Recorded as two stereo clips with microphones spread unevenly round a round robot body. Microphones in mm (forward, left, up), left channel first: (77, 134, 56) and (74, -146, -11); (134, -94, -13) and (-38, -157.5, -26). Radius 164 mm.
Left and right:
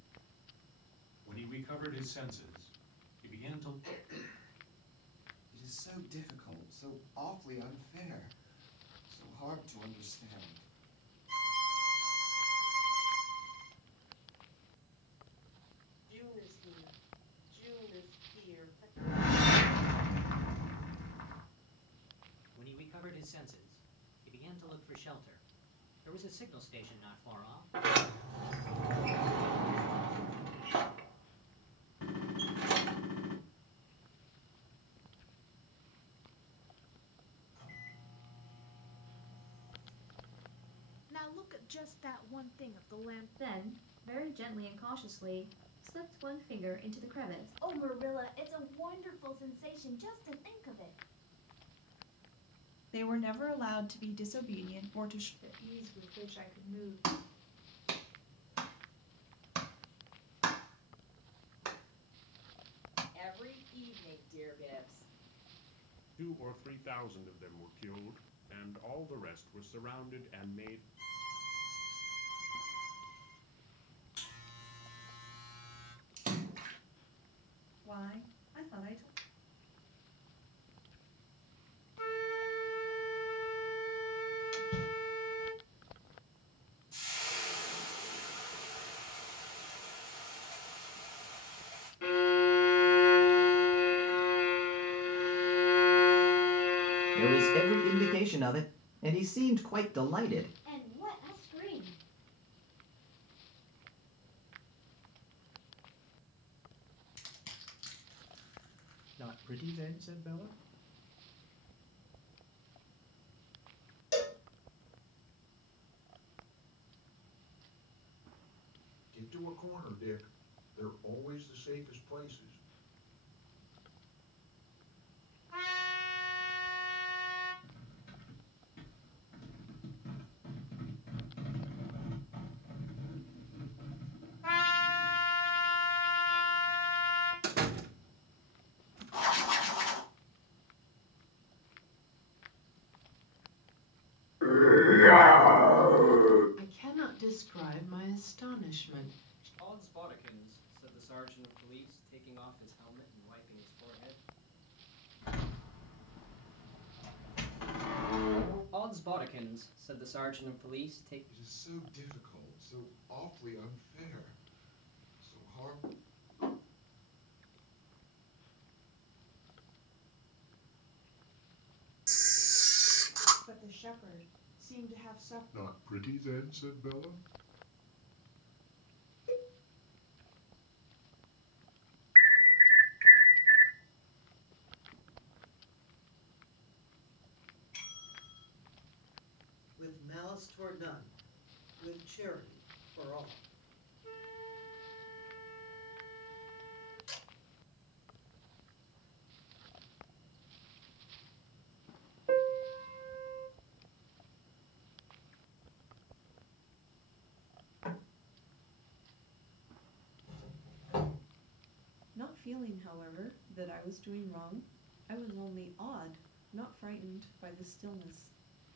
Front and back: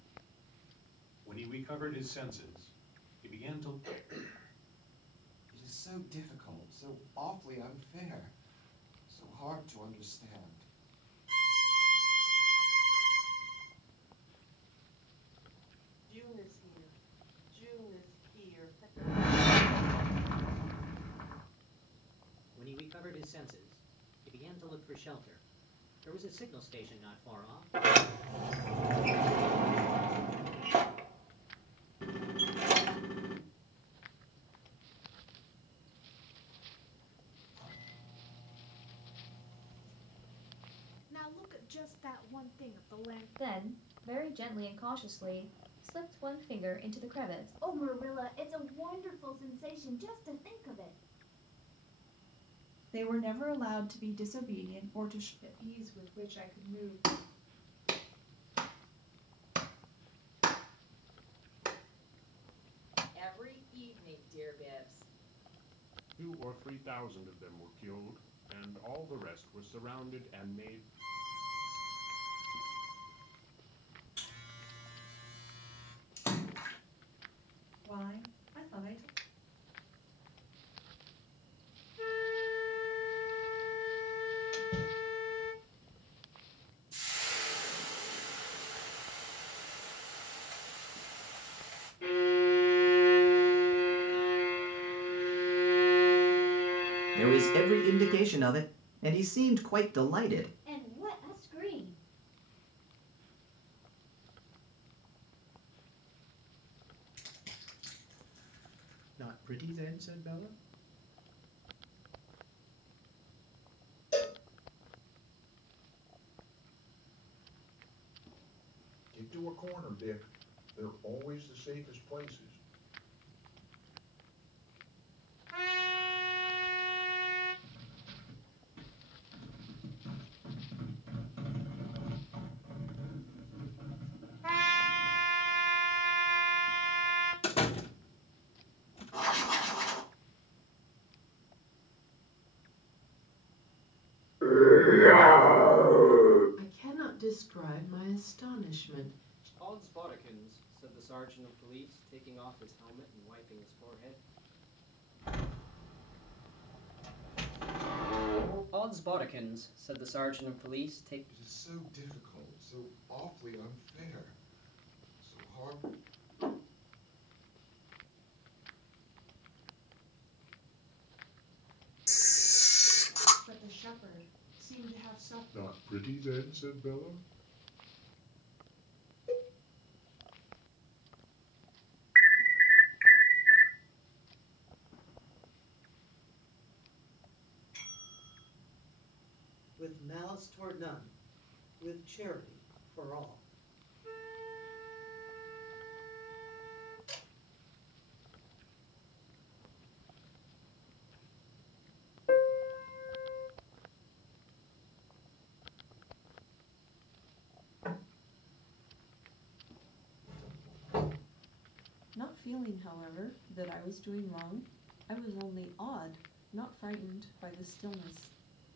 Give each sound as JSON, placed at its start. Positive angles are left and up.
{"t": 1.2, "sound": "a man speaking", "azimuth_deg": 120, "distance_m": 3.5}
{"t": 3.8, "sound": "throat clearing", "azimuth_deg": 130, "distance_m": 2.5}
{"t": 5.5, "sound": "a man speaking", "azimuth_deg": 120, "distance_m": 3.5}
{"t": 11.3, "sound": "a violin", "azimuth_deg": -175, "distance_m": 1.4}
{"t": 16.1, "sound": "a woman speaking", "azimuth_deg": 85, "distance_m": 1.8}
{"t": 19.0, "sound": "a whoosh", "azimuth_deg": 80, "distance_m": 1.2}
{"t": 22.6, "sound": "a man speaking", "azimuth_deg": 120, "distance_m": 1.5}
{"t": 27.7, "sound": "a sliding door", "azimuth_deg": -145, "distance_m": 0.6}
{"t": 32.0, "sound": "a gunshot", "azimuth_deg": 105, "distance_m": 3.0}
{"t": 37.5, "sound": "a microwave", "azimuth_deg": 140, "distance_m": 2.5}
{"t": 41.1, "sound": "a woman speaking", "azimuth_deg": 35, "distance_m": 0.7}
{"t": 43.4, "sound": "a woman speaking", "azimuth_deg": -105, "distance_m": 1.1}
{"t": 47.6, "sound": "a woman speaking", "azimuth_deg": 120, "distance_m": 1.5}
{"t": 52.9, "sound": "a woman speaking", "azimuth_deg": 135, "distance_m": 0.6}
{"t": 55.4, "sound": "a woman speaking", "azimuth_deg": 130, "distance_m": 3.5}
{"t": 57.0, "sound": "a clap", "azimuth_deg": -115, "distance_m": 1.0}
{"t": 63.1, "sound": "a woman speaking", "azimuth_deg": 120, "distance_m": 2.5}
{"t": 66.2, "sound": "a man speaking", "azimuth_deg": 155, "distance_m": 0.5}
{"t": 71.0, "sound": "a violin", "azimuth_deg": 80, "distance_m": 2.0}
{"t": 74.2, "sound": "a buzzer", "azimuth_deg": 130, "distance_m": 2.5}
{"t": 76.2, "sound": "a splash", "azimuth_deg": -60, "distance_m": 0.6}
{"t": 77.8, "sound": "a woman speaking", "azimuth_deg": 95, "distance_m": 2.5}
{"t": 79.2, "sound": "a finger snap", "azimuth_deg": -130, "distance_m": 0.8}
{"t": 82.0, "sound": "a flute", "azimuth_deg": 90, "distance_m": 1.4}
{"t": 84.5, "sound": "a splash", "azimuth_deg": 100, "distance_m": 3.0}
{"t": 86.9, "sound": "frying", "azimuth_deg": 170, "distance_m": 1.2}
{"t": 92.0, "sound": "a violin", "azimuth_deg": 70, "distance_m": 0.9}
{"t": 97.2, "sound": "a man speaking", "azimuth_deg": -175, "distance_m": 0.6}
{"t": 100.7, "sound": "a woman speaking", "azimuth_deg": 110, "distance_m": 2.0}
{"t": 107.2, "sound": "crushing", "azimuth_deg": 80, "distance_m": 2.0}
{"t": 109.2, "sound": "a man speaking", "azimuth_deg": -170, "distance_m": 0.7}
{"t": 114.1, "sound": "a cowbell", "azimuth_deg": 90, "distance_m": 1.3}
{"t": 119.1, "sound": "a man speaking", "azimuth_deg": 115, "distance_m": 3.5}
{"t": 125.5, "sound": "a trumpet", "azimuth_deg": 110, "distance_m": 3.5}
{"t": 127.6, "sound": "cutlery clinking", "azimuth_deg": 155, "distance_m": 0.9}
{"t": 134.4, "sound": "a trumpet", "azimuth_deg": 120, "distance_m": 4.0}
{"t": 137.4, "sound": "a door slam", "azimuth_deg": -40, "distance_m": 0.6}
{"t": 139.1, "sound": "writing", "azimuth_deg": 100, "distance_m": 1.1}
{"t": 144.4, "sound": "a scream", "azimuth_deg": 95, "distance_m": 1.8}
{"t": 146.6, "sound": "a woman speaking", "azimuth_deg": 70, "distance_m": 1.5}
{"t": 149.6, "sound": "a man speaking", "azimuth_deg": 120, "distance_m": 1.7}
{"t": 155.2, "sound": "a door slam", "azimuth_deg": 120, "distance_m": 3.0}
{"t": 158.7, "sound": "a man speaking", "azimuth_deg": -135, "distance_m": 0.8}
{"t": 161.3, "sound": "a man speaking", "azimuth_deg": 145, "distance_m": 1.9}
{"t": 165.8, "sound": "dishes clattering", "azimuth_deg": 130, "distance_m": 1.5}
{"t": 172.1, "sound": "a camera shutter", "azimuth_deg": -40, "distance_m": 0.7}
{"t": 173.5, "sound": "a woman speaking", "azimuth_deg": -165, "distance_m": 1.2}
{"t": 175.5, "sound": "a man speaking", "azimuth_deg": 80, "distance_m": 2.0}
{"t": 179.3, "sound": "a cowbell", "azimuth_deg": 110, "distance_m": 2.5}
{"t": 182.2, "sound": "an alarm", "azimuth_deg": -70, "distance_m": 1.1}
{"t": 187.7, "sound": "a bell", "azimuth_deg": 60, "distance_m": 1.5}
{"t": 189.8, "sound": "a man speaking", "azimuth_deg": 95, "distance_m": 4.0}
{"t": 194.0, "sound": "a flute", "azimuth_deg": 160, "distance_m": 1.6}
{"t": 197.1, "sound": "a camera shutter", "azimuth_deg": 95, "distance_m": 4.0}
{"t": 202.3, "sound": "a piano", "azimuth_deg": -30, "distance_m": 0.6}
{"t": 207.8, "sound": "knocking", "azimuth_deg": 135, "distance_m": 1.8}
{"t": 210.3, "sound": "a doorbell", "azimuth_deg": 135, "distance_m": 2.5}
{"t": 212.2, "sound": "a woman speaking", "azimuth_deg": -45, "distance_m": 1.1}